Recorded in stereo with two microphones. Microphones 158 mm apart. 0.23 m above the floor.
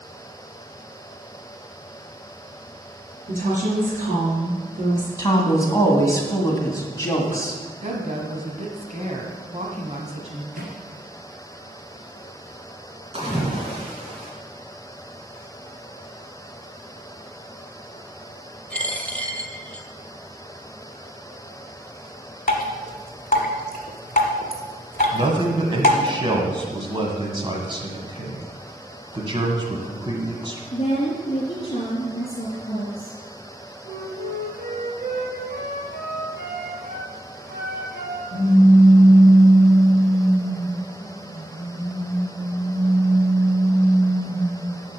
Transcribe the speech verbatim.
Natasha was calm. There was Tom was always full of his jokes. Doug Doug was a bit scared, walking on such a night. Nothing but empty shells was left inside the second cave. The germs were completely extracted. Then Mickey, John, and Santa Claus.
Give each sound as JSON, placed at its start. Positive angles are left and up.
{"t": 3.3, "sound": "a woman speaking", "side_deg": -55, "distance_m": 3.5}
{"t": 5.2, "sound": "a woman speaking", "side_deg": 20, "distance_m": 1.9}
{"t": 7.8, "sound": "a woman speaking", "side_deg": -45, "distance_m": 1.5}
{"t": 10.5, "sound": "a microwave", "side_deg": -60, "distance_m": 3.5}
{"t": 13.1, "sound": "a splash", "side_deg": -40, "distance_m": 3.5}
{"t": 18.7, "sound": "a dropped coin", "side_deg": 10, "distance_m": 0.9}
{"t": 22.5, "sound": "dripping", "side_deg": 55, "distance_m": 1.4}
{"t": 25.1, "sound": "a man speaking", "side_deg": -30, "distance_m": 1.5}
{"t": 30.7, "sound": "a woman speaking", "side_deg": 40, "distance_m": 3.5}
{"t": 33.9, "sound": "a flute", "side_deg": -80, "distance_m": 3.0}
{"t": 38.3, "sound": "a pop", "side_deg": 35, "distance_m": 4.0}